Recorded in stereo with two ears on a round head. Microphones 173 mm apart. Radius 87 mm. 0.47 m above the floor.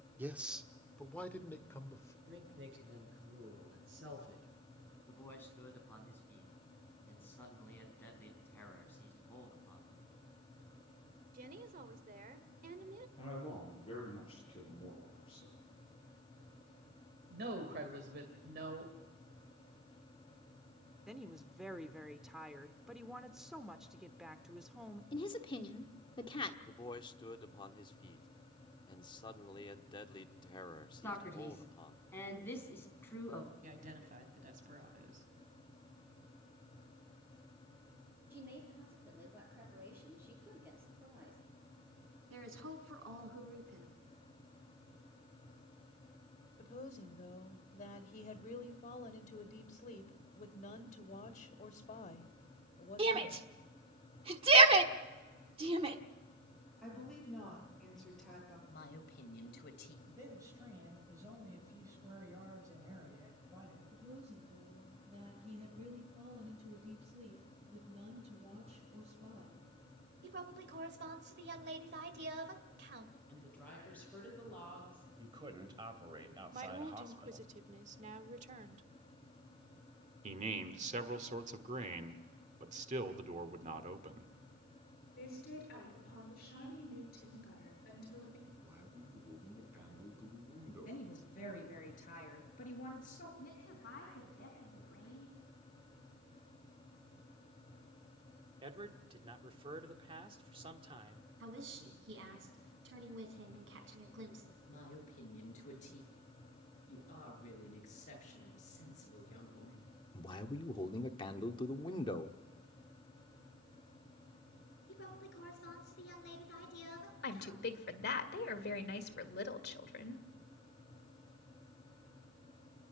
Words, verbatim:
Yes, but why didn't it come before? Flint makes him cruel and selfish. The boy stood upon his feet, and suddenly a deadly terror seized hold upon him. Jenny is always there, and Amelia. I long very much to kill more wolves. No, cried Elizabeth, no. Then he was very, very tired, but he wanted so much to get back to his home. In his opinion, the cat. The boy stood upon his feet, and suddenly a deadly terror seized hold upon him. And this is true of. He identified the desperados. She made hospitably what preparation she could against surprise. There is hope for all who repent. Supposing, though, that he had really fallen into a deep sleep, with none to watch or spy. What Damn it! Damn it! Damn it! I believe not, answered Tadpole. My opinion to a T. Big stream is only a few square yards in area, but supposing, though, that he had really fallen into a deep sleep, with none to watch or spy. He probably corresponds to the young lady's idea of a count. And the driver skirted the logs. He couldn't operate outside a hospital. My old inquisitiveness now returned. He named several sorts of grain, but still the door would not open. They stayed out upon the shiny new tin gutter until it. Then he was very, very tired, but he wanted so. Edward did not refer to the past for some time. How is she? He asked, turning with him and catching a glimpse of my opinion to a T. You are really an exceptionally sensible young woman. Why were you holding a candle to the window? He probably corresponds to the young lady's idea of. I'm too big for that. They are very nice for little children.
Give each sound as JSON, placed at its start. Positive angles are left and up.
{"t": 0.2, "sound": "a man speaking", "side_deg": -10, "distance_m": 0.9}
{"t": 2.3, "sound": "a man speaking", "side_deg": -60, "distance_m": 7.5}
{"t": 5.1, "sound": "a man speaking", "side_deg": 10, "distance_m": 5.0}
{"t": 11.3, "sound": "a woman speaking", "side_deg": -45, "distance_m": 1.6}
{"t": 13.2, "sound": "a man speaking", "side_deg": 30, "distance_m": 8.5}
{"t": 17.3, "sound": "a man speaking", "side_deg": -55, "distance_m": 2.0}
{"t": 21.1, "sound": "a woman speaking", "side_deg": 0, "distance_m": 0.9}
{"t": 25.1, "sound": "a woman speaking", "side_deg": 25, "distance_m": 1.2}
{"t": 26.6, "sound": "a man speaking", "side_deg": 25, "distance_m": 0.9}
{"t": 31.0, "sound": "a man speaking", "side_deg": 10, "distance_m": 3.5}
{"t": 33.6, "sound": "a woman speaking", "side_deg": -40, "distance_m": 3.5}
{"t": 38.3, "sound": "a woman speaking", "side_deg": -10, "distance_m": 8.5}
{"t": 42.3, "sound": "a woman speaking", "side_deg": -80, "distance_m": 4.0}
{"t": 46.6, "sound": "a woman speaking", "side_deg": 40, "distance_m": 1.6}
{"t": 53.0, "sound": "a shout", "side_deg": -30, "distance_m": 1.4}
{"t": 56.8, "sound": "a woman speaking", "side_deg": 5, "distance_m": 9.0}
{"t": 58.7, "sound": "a woman speaking", "side_deg": 55, "distance_m": 2.5}
{"t": 60.1, "sound": "a man speaking", "side_deg": -15, "distance_m": 9.0}
{"t": 63.9, "sound": "a woman speaking", "side_deg": -30, "distance_m": 8.0}
{"t": 70.2, "sound": "a woman speaking", "side_deg": -55, "distance_m": 1.6}
{"t": 73.3, "sound": "a woman speaking", "side_deg": 10, "distance_m": 9.5}
{"t": 75.2, "sound": "a man speaking", "side_deg": -20, "distance_m": 2.5}
{"t": 76.5, "sound": "a woman speaking", "side_deg": -40, "distance_m": 1.2}
{"t": 80.2, "sound": "a man speaking", "side_deg": -40, "distance_m": 1.6}
{"t": 85.2, "sound": "a woman speaking", "side_deg": 50, "distance_m": 8.5}
{"t": 88.5, "sound": "a man speaking", "side_deg": -10, "distance_m": 5.0}
{"t": 90.8, "sound": "a woman speaking", "side_deg": 40, "distance_m": 7.0}
{"t": 93.4, "sound": "a woman speaking", "side_deg": 50, "distance_m": 4.5}
{"t": 98.6, "sound": "a man speaking", "side_deg": -30, "distance_m": 1.4}
{"t": 101.4, "sound": "a woman speaking", "side_deg": -75, "distance_m": 4.0}
{"t": 104.6, "sound": "a woman speaking", "side_deg": 40, "distance_m": 8.0}
{"t": 110.1, "sound": "a man speaking", "side_deg": 25, "distance_m": 1.0}
{"t": 114.9, "sound": "a woman speaking", "side_deg": 55, "distance_m": 6.0}
{"t": 117.2, "sound": "a woman speaking", "side_deg": 55, "distance_m": 1.7}